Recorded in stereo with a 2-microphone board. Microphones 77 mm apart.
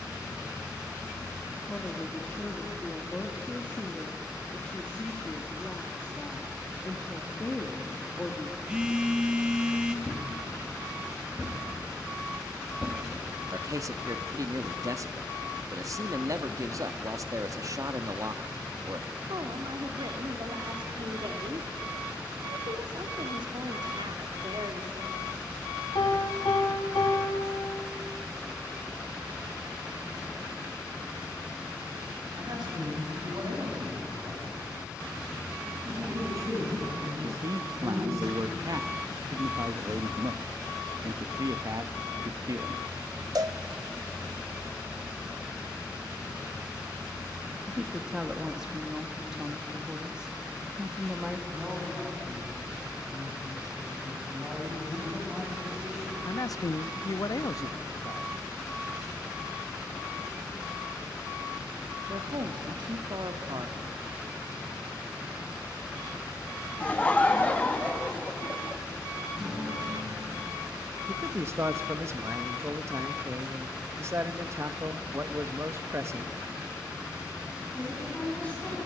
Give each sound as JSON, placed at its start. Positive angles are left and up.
{"t": 1.7, "sound": "a woman speaking", "side_deg": 15, "distance_m": 1.7}
{"t": 8.7, "sound": "a phone buzzing", "side_deg": -15, "distance_m": 1.1}
{"t": 10.1, "sound": "a thud", "side_deg": 0, "distance_m": 3.5}
{"t": 13.5, "sound": "a man speaking", "side_deg": -45, "distance_m": 1.1}
{"t": 19.2, "sound": "a woman speaking", "side_deg": -75, "distance_m": 1.4}
{"t": 25.9, "sound": "a piano", "side_deg": 70, "distance_m": 2.5}
{"t": 32.3, "sound": "a man speaking", "side_deg": -65, "distance_m": 7.0}
{"t": 35.9, "sound": "a woman speaking", "side_deg": -40, "distance_m": 8.0}
{"t": 37.2, "sound": "a man speaking", "side_deg": -50, "distance_m": 0.6}
{"t": 43.4, "sound": "a cowbell", "side_deg": -55, "distance_m": 1.1}
{"t": 47.7, "sound": "a woman speaking", "side_deg": -10, "distance_m": 1.1}
{"t": 51.5, "sound": "a man speaking", "side_deg": -5, "distance_m": 5.0}
{"t": 56.2, "sound": "a man speaking", "side_deg": 50, "distance_m": 0.7}
{"t": 62.1, "sound": "a woman speaking", "side_deg": -70, "distance_m": 1.3}
{"t": 66.8, "sound": "laughter", "side_deg": 20, "distance_m": 1.1}
{"t": 69.4, "sound": "a guitar", "side_deg": 0, "distance_m": 8.0}
{"t": 71.1, "sound": "a man speaking", "side_deg": -35, "distance_m": 0.9}
{"t": 77.7, "sound": "a woman speaking", "side_deg": 15, "distance_m": 9.5}